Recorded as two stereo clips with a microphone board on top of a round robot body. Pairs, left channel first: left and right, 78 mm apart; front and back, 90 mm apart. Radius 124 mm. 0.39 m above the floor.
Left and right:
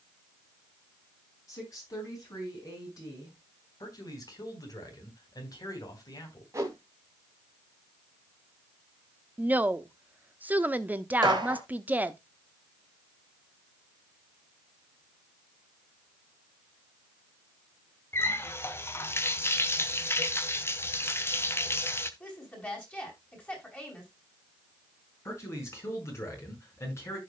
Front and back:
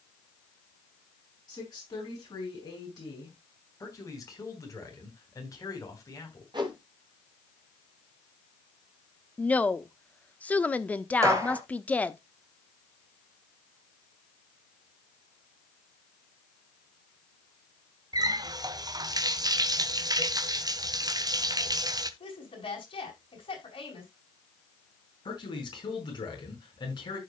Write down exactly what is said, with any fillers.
six thirty-three A D. Hercules killed the dragon and carried off the apple. No, Suleiman bin Daud must be dead. This is the best yet, except for Amos. Hercules killed the dragon and carried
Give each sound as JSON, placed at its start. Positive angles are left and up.
{"t": 1.5, "sound": "a woman speaking", "azimuth_deg": 45, "distance_m": 6.5}
{"t": 3.8, "sound": "a man speaking", "azimuth_deg": 50, "distance_m": 3.5}
{"t": 6.5, "sound": "a whoosh", "azimuth_deg": -145, "distance_m": 3.0}
{"t": 9.4, "sound": "a woman speaking", "azimuth_deg": -50, "distance_m": 1.1}
{"t": 11.2, "sound": "a gunshot", "azimuth_deg": -120, "distance_m": 1.7}
{"t": 18.1, "sound": "a running tap", "azimuth_deg": 145, "distance_m": 1.1}
{"t": 22.2, "sound": "a woman speaking", "azimuth_deg": 20, "distance_m": 5.5}
{"t": 25.2, "sound": "a man speaking", "azimuth_deg": 35, "distance_m": 5.0}